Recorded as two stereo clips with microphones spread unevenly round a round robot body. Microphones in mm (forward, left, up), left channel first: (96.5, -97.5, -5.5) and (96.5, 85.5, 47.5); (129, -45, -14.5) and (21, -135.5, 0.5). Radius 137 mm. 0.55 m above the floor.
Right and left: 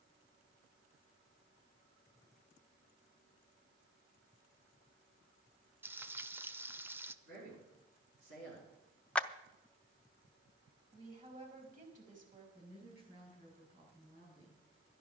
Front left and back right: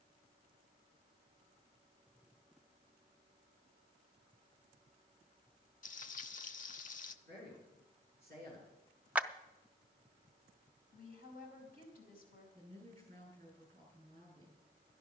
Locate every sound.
5.8 s frying: 10° left, 0.8 m
7.2 s a man speaking: 125° left, 6.5 m
9.2 s a clap: 60° right, 0.5 m
10.9 s a woman speaking: 40° left, 4 m
12.6 s a woman speaking: 150° left, 5.5 m